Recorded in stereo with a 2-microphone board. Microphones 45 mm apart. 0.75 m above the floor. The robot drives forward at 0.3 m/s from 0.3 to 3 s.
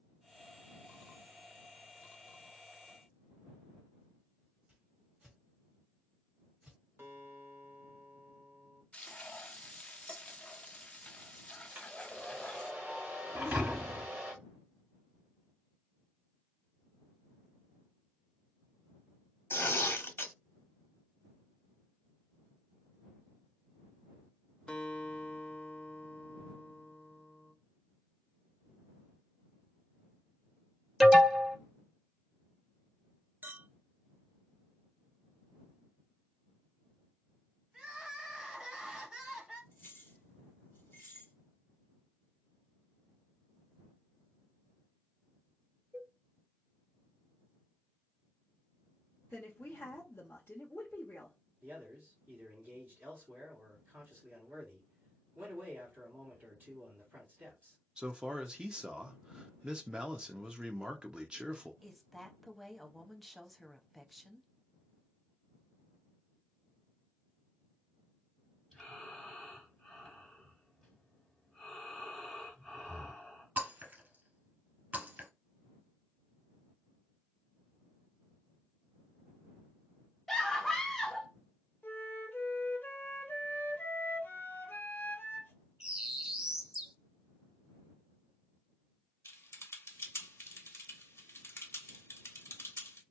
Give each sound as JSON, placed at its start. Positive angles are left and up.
{"t": 4.7, "sound": "a whoosh", "side_deg": -20, "distance_m": 1.2}
{"t": 7.0, "sound": "a guitar", "side_deg": -60, "distance_m": 0.8}
{"t": 8.9, "sound": "frying", "side_deg": 25, "distance_m": 0.5}
{"t": 11.7, "sound": "a hair dryer", "side_deg": -45, "distance_m": 1.5}
{"t": 13.3, "sound": "a thud", "side_deg": -45, "distance_m": 1.1}
{"t": 19.5, "sound": "tearing paper", "side_deg": 60, "distance_m": 1.0}
{"t": 24.7, "sound": "a guitar", "side_deg": 20, "distance_m": 0.7}
{"t": 31.0, "sound": "an alarm", "side_deg": -10, "distance_m": 0.6}
{"t": 33.4, "sound": "a clink", "side_deg": -40, "distance_m": 0.6}
{"t": 37.7, "sound": "crying", "side_deg": -15, "distance_m": 1.0}
{"t": 39.7, "sound": "keys jangling", "side_deg": 50, "distance_m": 1.0}
{"t": 45.9, "sound": "a cowbell", "side_deg": -60, "distance_m": 0.5}
{"t": 49.3, "sound": "a woman speaking", "side_deg": 45, "distance_m": 0.7}
{"t": 51.6, "sound": "a man speaking", "side_deg": -45, "distance_m": 1.8}
{"t": 58.0, "sound": "a man speaking", "side_deg": -20, "distance_m": 0.5}
{"t": 61.8, "sound": "a woman speaking", "side_deg": 0, "distance_m": 0.6}
{"t": 68.7, "sound": "breathing", "side_deg": 5, "distance_m": 1.7}
{"t": 73.6, "sound": "breaking glass", "side_deg": -45, "distance_m": 1.4}
{"t": 80.3, "sound": "a scream", "side_deg": 10, "distance_m": 0.8}
{"t": 81.8, "sound": "a flute", "side_deg": 45, "distance_m": 0.8}
{"t": 85.8, "sound": "a bird", "side_deg": -15, "distance_m": 0.6}
{"t": 89.2, "sound": "typing on a keyboard", "side_deg": 65, "distance_m": 0.7}